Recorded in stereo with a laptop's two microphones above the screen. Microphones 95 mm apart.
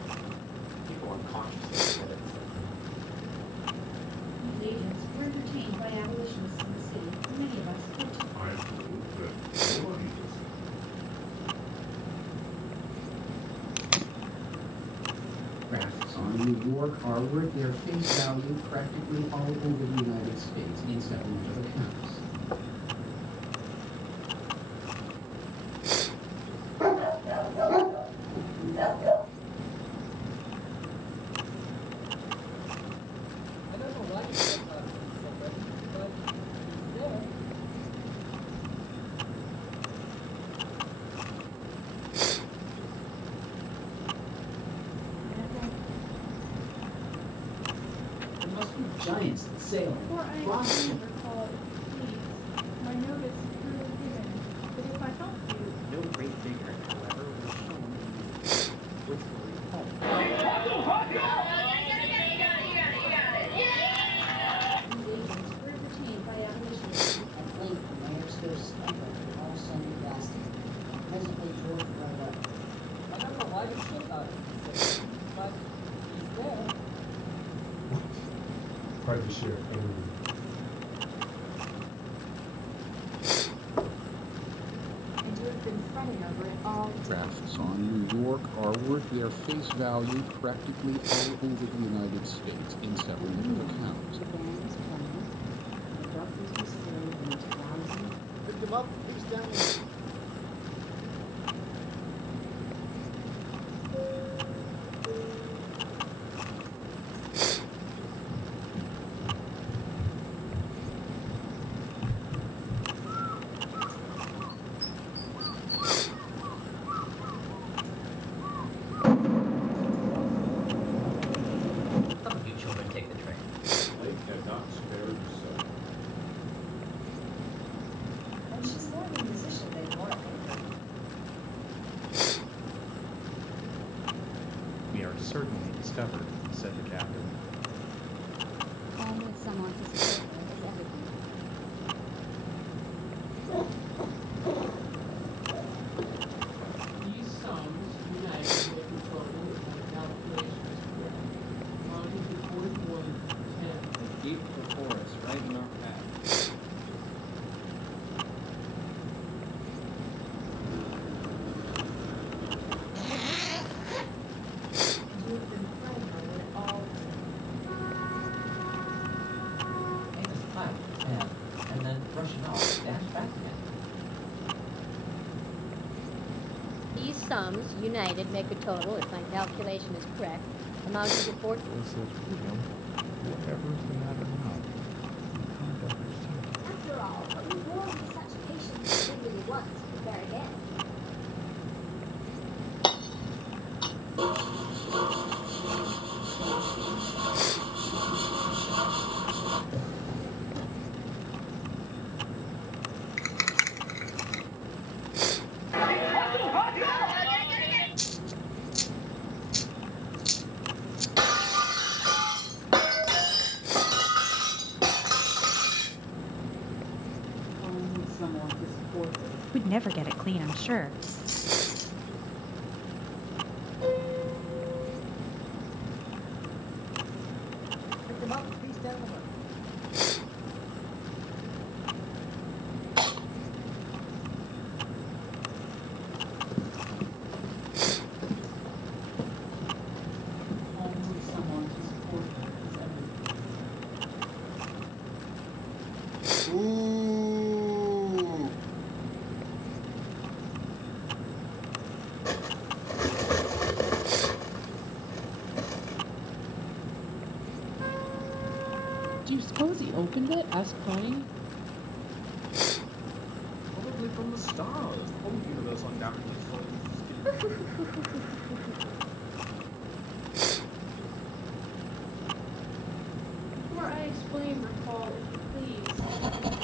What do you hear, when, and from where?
0.9 s a man speaking: 80° left, 5 m; by 2.4 s 75° left (ahead or behind), 6 m
2.5 s knocking: 45° right (ahead or behind), 9.5 m
4.4 s a woman speaking: 75° right (ahead or behind), 9 m
8.3 s a man speaking: 40° right (ahead or behind), 8 m
13.8 s tape being pulled: 15° right (ahead or behind), 0.9 m
15.7 s a man speaking: 45° right (ahead or behind), 8.5 m
22.5 s knocking: 50° left (ahead or behind), 0.8 m
26.8 s a dog barking: 40° right (ahead or behind), 7 m
33.7 s a man speaking: 65° left (ahead or behind), 6 m
38.5 s whispering: 40° right (ahead or behind), 6.5 m
45.0 s a child speaking: 20° right (ahead or behind), 1.0 m
48.4 s a man speaking: 60° right (ahead or behind), 8 m
49.9 s a woman speaking: 15° left (ahead or behind), 2.5 m
55.9 s a man speaking: 20° right (ahead or behind), 3 m
60.0 s a shout: 75° left (ahead or behind), 3.5 m
64.9 s a woman speaking: 60° left (ahead or behind), 4.5 m
67.3 s a man speaking: 55° right (ahead or behind), 5 m
73.1 s a man speaking: 85° left, 5 m
77.9 s a man speaking: 75° left (ahead or behind), 5.5 m
83.8 s knocking: 30° left (ahead or behind), 1.4 m
85.2 s a woman speaking: 35° right (ahead or behind), 2.5 m
87.1 s a man speaking: 75° right (ahead or behind), 0.5 m
93.2 s a woman speaking: 45° left (ahead or behind), 3 m
98.5 s a man speaking: 55° right (ahead or behind), 1.2 m
103.9 s a chime: 30° right (ahead or behind), 0.5 m
108.3 s a cupboard door: 60° left (ahead or behind), 6.5 m
113.1 s a bird: 20° right (ahead or behind), 2 m
119.0 s a door slam: centre (ahead or behind), 0.9 m
122.2 s a man speaking: 5° left (ahead or behind), 4.5 m
124.0 s a man speaking: 45° right (ahead or behind), 7 m
128.5 s a woman speaking: 25° right (ahead or behind), 6 m
134.9 s a man speaking: 10° left (ahead or behind), 1.2 m
138.9 s a woman speaking: 80° right, 1.1 m
143.5 s a cat meowing: 55° left (ahead or behind), 1.9 m
147.0 s a woman speaking: 50° right (ahead or behind), 9 m
154.0 s a man speaking: 70° left (ahead or behind), 2.5 m
160.4 s writing: 70° right (ahead or behind), 6 m
162.9 s a zipper: centre (ahead or behind), 0.5 m
165.1 s a woman speaking: 55° right (ahead or behind), 6 m
167.7 s a trumpet: 85° left, 3.5 m
170.2 s a man speaking: 45° right (ahead or behind), 8.5 m
176.9 s a woman speaking: 15° right (ahead or behind), 0.6 m
181.7 s a man speaking: 5° right (ahead or behind), 0.9 m
186.6 s a woman speaking: 40° left (ahead or behind), 3.5 m
192.8 s hammering: 60° left (ahead or behind), 0.7 m
194.2 s dishes clattering: 80° right, 0.9 m
199.7 s a drawer: 40° right (ahead or behind), 7.5 m
203.2 s a rattle: 35° left (ahead or behind), 0.6 m
205.7 s a shout: 35° left (ahead or behind), 3.5 m
208.0 s a dropped coin: 5° left (ahead or behind), 0.6 m
211.2 s breaking glass: 50° right (ahead or behind), 2.0 m
217.5 s a woman speaking: 30° left (ahead or behind), 3.5 m
219.5 s a woman speaking: 10° left (ahead or behind), 0.5 m
221.0 s keys jangling: 60° left (ahead or behind), 3 m
223.8 s a piano: 65° right (ahead or behind), 7 m
228.1 s a man speaking: 40° left (ahead or behind), 1.8 m
233.0 s tearing paper: 60° right (ahead or behind), 0.7 m
236.1 s running footsteps: 40° left (ahead or behind), 2.5 m; by 241.5 s 75° left (ahead or behind), 5 m
240.6 s a woman speaking: 70° right (ahead or behind), 5 m
246.5 s a shout: 40° right (ahead or behind), 1.0 m
252.2 s cutlery clinking: 35° left (ahead or behind), 1.2 m
257.8 s a trumpet: 45° right (ahead or behind), 7 m
259.3 s a woman speaking: 65° right (ahead or behind), 0.6 m
263.8 s a man speaking: 30° left (ahead or behind), 2.5 m
267.2 s laughter: 25° right (ahead or behind), 2.5 m
273.6 s a woman speaking: 15° right (ahead or behind), 5 m
275.5 s writing: 70° right (ahead or behind), 0.9 m